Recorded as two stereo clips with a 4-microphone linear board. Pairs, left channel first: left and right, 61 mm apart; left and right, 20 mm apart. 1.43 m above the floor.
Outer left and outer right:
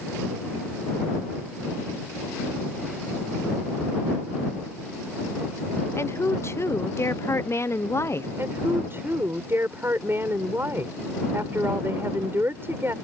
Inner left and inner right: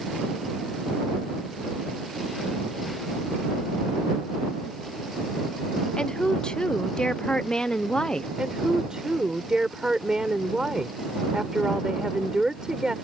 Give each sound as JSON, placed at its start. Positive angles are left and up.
{"t": 6.0, "sound": "a woman speaking", "side_deg": 50}
{"t": 8.4, "sound": "a woman speaking", "side_deg": -45}